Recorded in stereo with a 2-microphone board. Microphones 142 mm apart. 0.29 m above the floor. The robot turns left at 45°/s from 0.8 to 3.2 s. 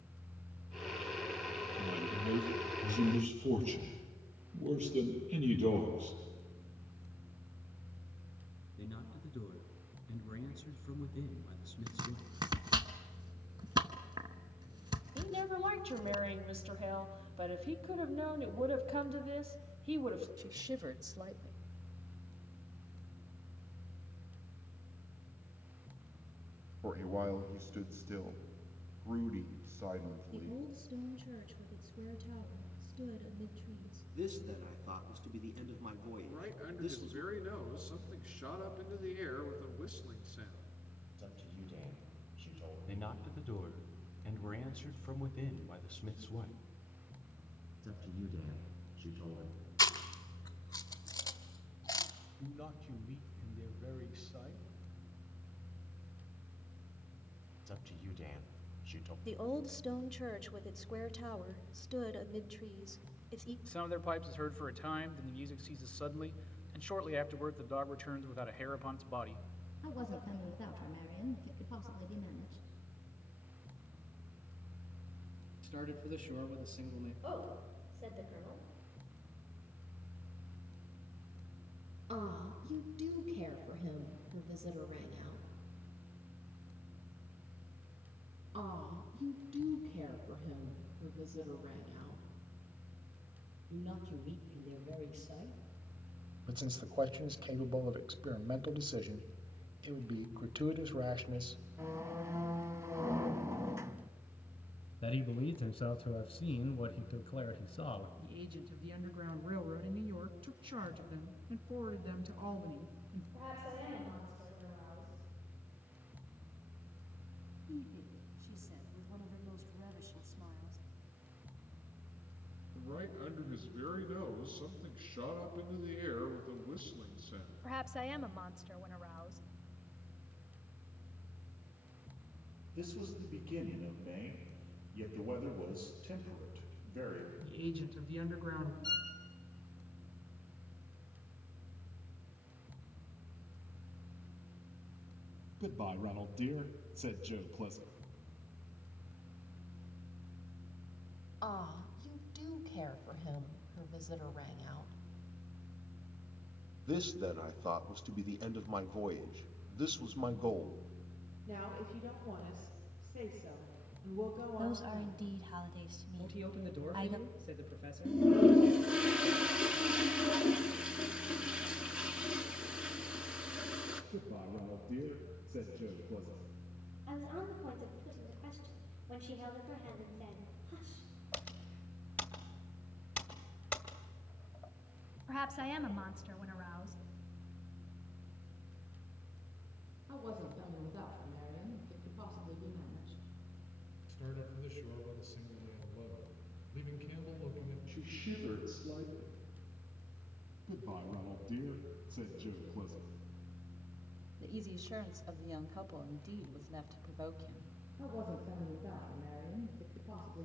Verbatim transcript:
My life was a misfortune, worse than any dog's. They knocked at the door, and were answered from within by the smith's wife. He never liked your marrying, Mister Hale, but if he could have known it would have come to this, he would have... She shivered slightly. For a while he stood still, brooding silently. The old stone church with its square tower stood amid trees. This, then, I thought, was to be the end of my voyage. Right under this his was... very nose, something shot up into the air with a whistling sound. It's up to you, Danny, she told him. They knocked at the door, and were answered from within by the smith's wife. It's up to you, Danny, she told him. Do not you weep in their very sight? It's up to you, Dan, she told him. The old stone church with its square tower stood amid trees. Its e- Sound of their pipes is heard for a time, then the music ceases suddenly, and shortly afterward the dog returns without a hair upon its body. I wasn't coming without her, Marion, if it could possibly be managed. Started for the shore with a single name. Oh, said the colonel. Ah, you do care for him, her visitor rang out. Ah, you do care for him, her visitor rang out. Do not you weep in their very sight? But since the question is capable of experimental decision, it would be gratuitous rashness that he believed himself to have seen what he declared he saw. The agent of the Underground Railroad in New York took charge of them and forwarded them to Albany. And perhaps I am a monster when aroused. Keep it, she said with one of her most ravishing smiles. Right under his very nose, something shot up into the air with a whistling sound. Perhaps I am a monster when aroused. This was the beginning of May, yet the weather was temperate, variable. The agent of the Underground... Goodbye, Ronald, dear, said Joe pleasantly. Ah, you do care for him, her visitor rang out. This, then, I thought, was to be the end of my voyage. This was my goal. Now, if you don't want us, say so, and we'll go on. Those are indeed holidays to me. Won't he open the door for I you? Said the professor. Goodbye, Ronald, dear, said Joe pleasantly. I was on the point of putting the question when she held up her hand and said, hush. Perhaps I am a monster when aroused. I wasn't coming without her, Marion, if it could possibly be managed. Started for the shore with a single man load, leaving Campbell looking at... She shivered slightly. Goodbye, Ronald, dear, said Joe pleasantly. The easy assurance of the young couple indeed was enough to provoke him. I wasn't coming without her, Marion, if it could possibly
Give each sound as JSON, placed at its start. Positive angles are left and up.
{"t": 1.8, "sound": "a man speaking", "azimuth_deg": -65, "distance_m": 7.5}
{"t": 8.8, "sound": "a man speaking", "side_deg": 25, "distance_m": 5.0}
{"t": 11.9, "sound": "chopping", "side_deg": -30, "distance_m": 1.1}
{"t": 15.2, "sound": "a woman speaking", "side_deg": -45, "distance_m": 2.0}
{"t": 20.4, "sound": "a woman speaking", "side_deg": -25, "distance_m": 1.0}
{"t": 26.8, "sound": "a man speaking", "side_deg": -15, "distance_m": 1.6}
{"t": 30.3, "sound": "a woman speaking", "side_deg": -70, "distance_m": 3.5}
{"t": 34.1, "sound": "a man speaking", "side_deg": -60, "distance_m": 2.5}
{"t": 36.2, "sound": "a man speaking", "side_deg": -5, "distance_m": 4.0}
{"t": 41.2, "sound": "a man speaking", "side_deg": -40, "distance_m": 7.5}
{"t": 42.9, "sound": "a man speaking", "side_deg": 10, "distance_m": 1.6}
{"t": 47.8, "sound": "a man speaking", "side_deg": -25, "distance_m": 4.0}
{"t": 49.8, "sound": "chewing", "side_deg": 25, "distance_m": 0.8}
{"t": 52.4, "sound": "a man speaking", "side_deg": -5, "distance_m": 1.5}
{"t": 57.7, "sound": "a man speaking", "side_deg": 0, "distance_m": 1.6}
{"t": 59.2, "sound": "a woman speaking", "side_deg": 5, "distance_m": 1.1}
{"t": 63.6, "sound": "a man speaking", "side_deg": 10, "distance_m": 0.9}
{"t": 69.8, "sound": "a woman speaking", "side_deg": 25, "distance_m": 5.5}
{"t": 75.6, "sound": "a man speaking", "side_deg": -65, "distance_m": 3.0}
{"t": 77.2, "sound": "a woman speaking", "side_deg": -45, "distance_m": 8.0}
{"t": 82.1, "sound": "a woman speaking", "side_deg": -45, "distance_m": 4.5}
{"t": 88.5, "sound": "a woman speaking", "side_deg": -45, "distance_m": 4.0}
{"t": 93.7, "sound": "a man speaking", "side_deg": -50, "distance_m": 7.5}
{"t": 96.5, "sound": "a man speaking", "side_deg": -35, "distance_m": 1.4}
{"t": 101.8, "sound": "a squeak", "side_deg": -20, "distance_m": 0.8}
{"t": 105.0, "sound": "a man speaking", "side_deg": 40, "distance_m": 1.2}
{"t": 108.2, "sound": "a woman speaking", "side_deg": -35, "distance_m": 3.0}
{"t": 113.3, "sound": "a woman speaking", "side_deg": -45, "distance_m": 10.0}
{"t": 117.7, "sound": "a woman speaking", "side_deg": -20, "distance_m": 2.0}
{"t": 122.8, "sound": "a man speaking", "side_deg": -35, "distance_m": 4.5}
{"t": 127.6, "sound": "a woman speaking", "side_deg": -5, "distance_m": 0.9}
{"t": 132.8, "sound": "a man speaking", "side_deg": -75, "distance_m": 9.0}
{"t": 137.4, "sound": "a woman speaking", "side_deg": -40, "distance_m": 3.5}
{"t": 138.8, "sound": "a violin", "side_deg": -30, "distance_m": 2.5}
{"t": 145.6, "sound": "a man speaking", "side_deg": -45, "distance_m": 1.8}
{"t": 151.4, "sound": "a woman speaking", "side_deg": 30, "distance_m": 1.4}
{"t": 156.9, "sound": "a man speaking", "side_deg": -35, "distance_m": 1.1}
{"t": 161.5, "sound": "a woman speaking", "side_deg": -65, "distance_m": 9.5}
{"t": 164.6, "sound": "a woman speaking", "side_deg": -30, "distance_m": 1.6}
{"t": 166.2, "sound": "a man speaking", "side_deg": -35, "distance_m": 4.5}
{"t": 168.1, "sound": "a toilet flushing", "side_deg": -5, "distance_m": 2.0}
{"t": 174.1, "sound": "a man speaking", "side_deg": -75, "distance_m": 4.0}
{"t": 177.1, "sound": "a woman speaking", "side_deg": -55, "distance_m": 9.0}
{"t": 181.3, "sound": "typing on a keyboard", "side_deg": 10, "distance_m": 1.6}
{"t": 185.3, "sound": "a woman speaking", "side_deg": -5, "distance_m": 1.9}
{"t": 190.1, "sound": "a woman speaking", "side_deg": -30, "distance_m": 9.0}
{"t": 194.1, "sound": "a man speaking", "side_deg": 20, "distance_m": 6.0}
{"t": 197.9, "sound": "a woman speaking", "side_deg": -75, "distance_m": 7.5}
{"t": 200.7, "sound": "a man speaking", "side_deg": -35, "distance_m": 2.5}
{"t": 204.4, "sound": "a woman speaking", "side_deg": -25, "distance_m": 1.3}
{"t": 208.0, "sound": "a woman speaking", "side_deg": -25, "distance_m": 6.0}